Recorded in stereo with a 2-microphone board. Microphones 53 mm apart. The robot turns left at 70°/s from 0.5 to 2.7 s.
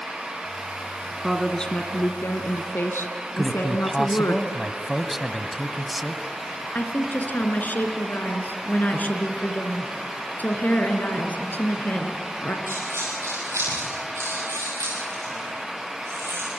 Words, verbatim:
Father de Smet looked them in the face and said not a word. Could it be possible my folks had been taken sick? I think just how my shape will rise when I shall be forgiven. So hair and eyes and timid head are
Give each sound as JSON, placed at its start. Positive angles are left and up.
{"t": 1.2, "sound": "a woman speaking", "azimuth_deg": -170, "distance_m": 1.6}
{"t": 3.4, "sound": "a man speaking", "side_deg": 0, "distance_m": 1.0}
{"t": 6.8, "sound": "a woman speaking", "side_deg": 35, "distance_m": 3.5}
{"t": 12.7, "sound": "a dropped coin", "side_deg": -70, "distance_m": 9.0}